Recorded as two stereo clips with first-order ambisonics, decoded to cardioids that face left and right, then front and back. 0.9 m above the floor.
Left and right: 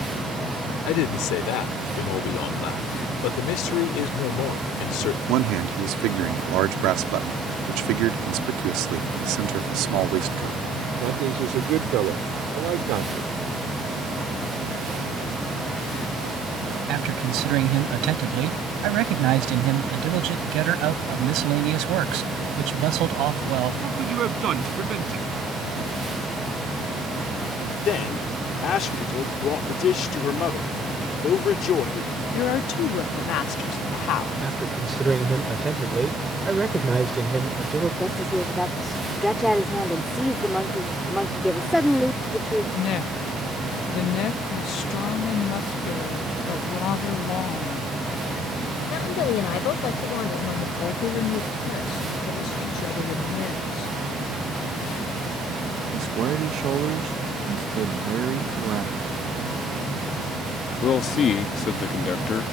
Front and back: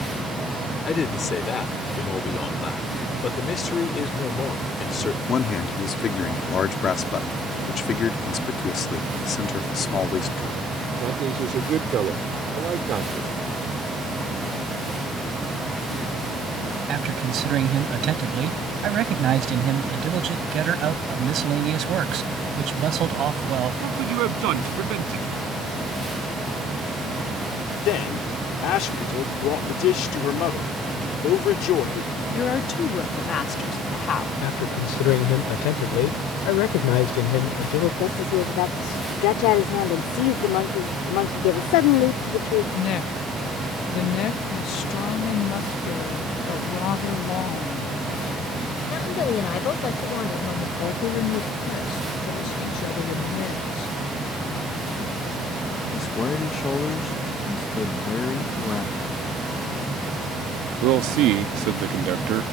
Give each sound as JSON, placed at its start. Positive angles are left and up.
{"t": 0.9, "sound": "a man speaking", "azimuth_deg": 65}
{"t": 5.3, "sound": "a man speaking", "azimuth_deg": -60}
{"t": 11.0, "sound": "a man speaking", "azimuth_deg": -125}
{"t": 16.9, "sound": "a man speaking", "azimuth_deg": -125}
{"t": 23.8, "sound": "a man speaking", "azimuth_deg": -145}
{"t": 27.9, "sound": "a man speaking", "azimuth_deg": 35}
{"t": 32.3, "sound": "a woman speaking", "azimuth_deg": 55}
{"t": 34.4, "sound": "a man speaking", "azimuth_deg": -10}
{"t": 38.0, "sound": "a woman speaking", "azimuth_deg": 5}
{"t": 42.7, "sound": "a woman speaking", "azimuth_deg": 45}
{"t": 48.9, "sound": "a woman speaking", "azimuth_deg": 50}
{"t": 50.8, "sound": "a woman speaking", "azimuth_deg": 40}
{"t": 55.9, "sound": "a man speaking", "azimuth_deg": -60}
{"t": 60.8, "sound": "a man speaking", "azimuth_deg": 150}